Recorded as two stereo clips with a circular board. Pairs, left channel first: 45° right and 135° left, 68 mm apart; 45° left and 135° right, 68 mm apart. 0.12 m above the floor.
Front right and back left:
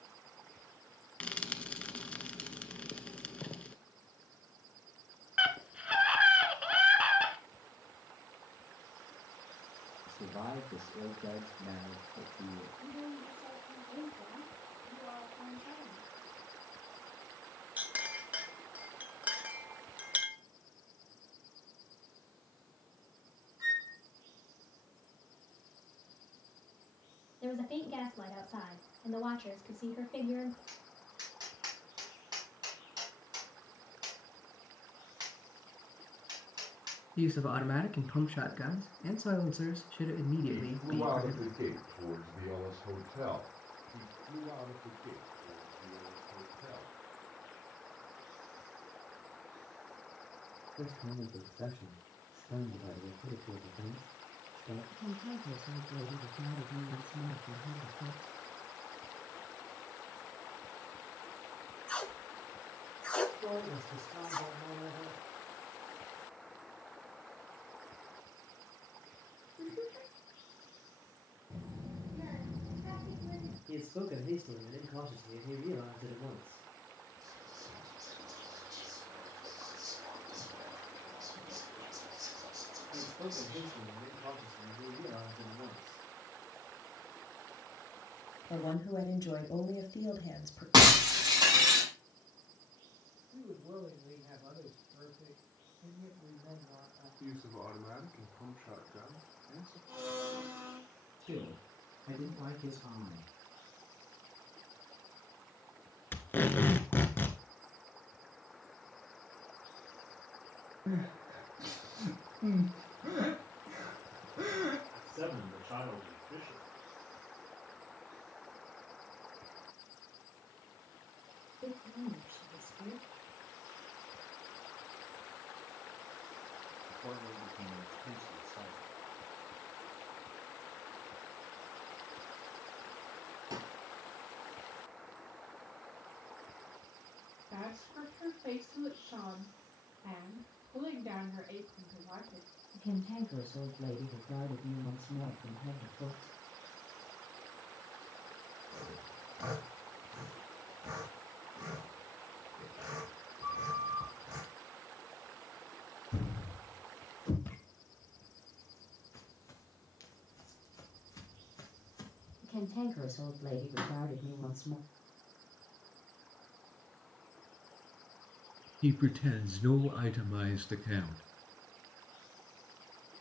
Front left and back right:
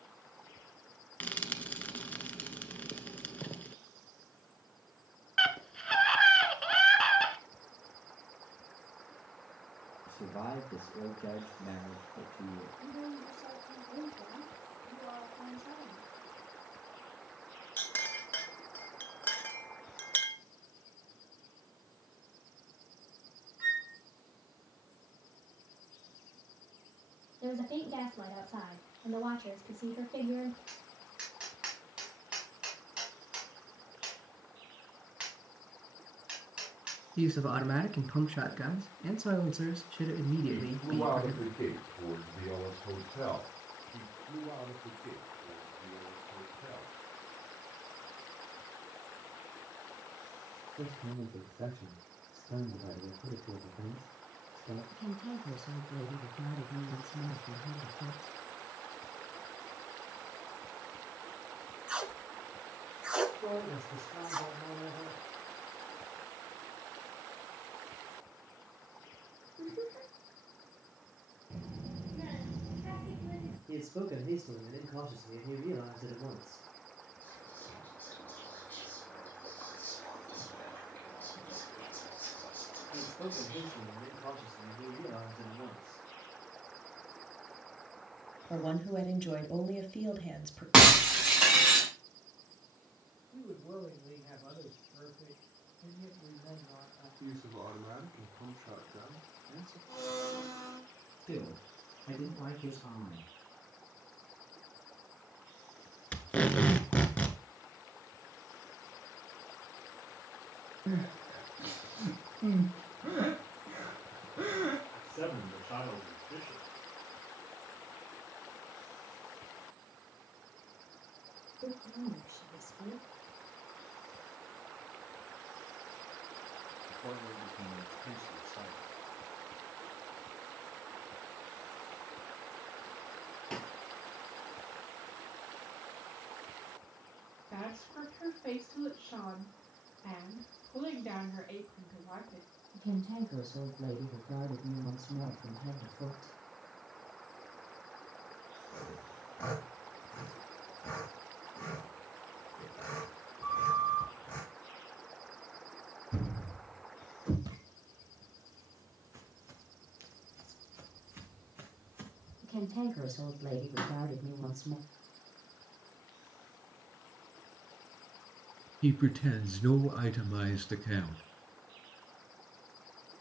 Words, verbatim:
Survived this ill-judged marriage for two years. You know yourself from Lincoln. You are Plantain. There was a faint gaslight outside, and the watchers could see her figure. The use of automatic and pump shotguns and silencers should immediately be prohibited. He flew out of the gate towards the Ellis Hotel. He flew out of the gate towards the Ellis Hotel. This moment of perception, stunned by the rapidity of events, that cantankerous old lady regarded me once more from head to foot. What was the stronghold known over? He had spoken hastily and incautiously, and he realized it at once. He had spoken hastily and incautiously, and he realized it at once. For one who had enjoyed only a field hand's per- We would willingly have others perfect, and yet we men not up. Use of automatic and pump shotgun and supply. Still, I didn't like his eye. At seven, the child was vicious. Good move, she whispered. The courtroom became intensely silent. Dad scrubbed her face till it shone, and, pulling down her apron to wipe it, the cantankerous old lady regarded me once more from head to foot. The cantankerous old lady regarded me once more. He pretends no itemized account.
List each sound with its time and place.
1.2 s frying: 10° left, 0.7 m
5.4 s a scream: 110° left, 1.1 m
10.1 s a man speaking: 100° left, 2.5 m
12.8 s a woman speaking: 160° right, 3.5 m
17.8 s a clink: 85° left, 0.8 m
23.6 s a flute: 160° left, 6 m
27.4 s a woman speaking: 125° right, 5 m
30.7 s tapping: 150° left, 7.5 m
37.2 s a man speaking: 80° right, 1.4 m
40.5 s a man speaking: 110° left, 8 m
43.9 s a man speaking: 155° left, 3 m
50.8 s a man speaking: 140° right, 4.5 m
54.9 s a woman speaking: 165° left, 1.3 m
61.9 s tape being pulled: 90° right, 0.9 m
63.4 s a woman speaking: 165° left, 4.5 m
69.6 s laughter: 170° right, 4 m
71.5 s a child speaking: 165° left, 1.9 m
73.7 s a man speaking: 175° right, 3 m
77.2 s whispering: 105° left, 4 m
82.9 s a man speaking: 120° left, 8.5 m
88.5 s a woman speaking: 40° right, 3 m
90.7 s breaking glass: 145° left, 6 m
93.3 s a man speaking: 135° left, 6 m
97.2 s a man speaking: 155° right, 5 m
99.9 s a blender: 85° left, 3 m
101.2 s a man speaking: 100° left, 7 m
106.1 s tape being pulled: 10° right, 1.1 m
110.9 s crying: 160° left, 2.5 m
114.9 s a man speaking: 115° left, 5.5 m
121.6 s a woman speaking: 170° right, 3.5 m
126.9 s a man speaking: 175° left, 3 m
133.5 s a pop: 125° left, 0.7 m
137.5 s a woman speaking: 120° left, 7.5 m
142.7 s a woman speaking: 110° right, 3.5 m
148.7 s sawing: 110° left, 5.5 m
153.4 s a flute: 145° left, 8 m
156.1 s a thud: 60° right, 2.5 m
157.4 s footsteps: 105° right, 1.8 m; by 162.3 s 80° right, 4 m
162.4 s a woman speaking: 100° right, 5 m
163.8 s a pop: 85° left, 1.3 m
168.8 s a man speaking: 100° left, 1.1 m